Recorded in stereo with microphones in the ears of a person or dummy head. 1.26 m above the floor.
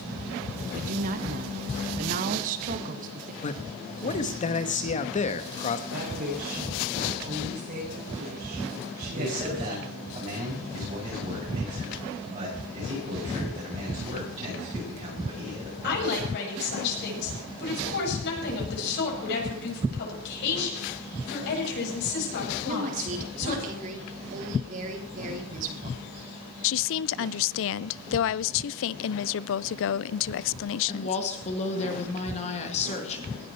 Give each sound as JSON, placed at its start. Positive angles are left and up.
{"t": 0.7, "sound": "a woman speaking", "side_deg": -45, "distance_m": 1.9}
{"t": 3.4, "sound": "a man speaking", "side_deg": 35, "distance_m": 1.4}
{"t": 5.9, "sound": "a woman speaking", "side_deg": -50, "distance_m": 7.5}
{"t": 9.1, "sound": "a man speaking", "side_deg": -35, "distance_m": 9.5}
{"t": 15.8, "sound": "a woman speaking", "side_deg": 65, "distance_m": 8.0}
{"t": 22.7, "sound": "a woman speaking", "side_deg": -45, "distance_m": 3.5}
{"t": 26.6, "sound": "a woman speaking", "side_deg": 70, "distance_m": 0.6}
{"t": 30.9, "sound": "a woman speaking", "side_deg": 40, "distance_m": 2.0}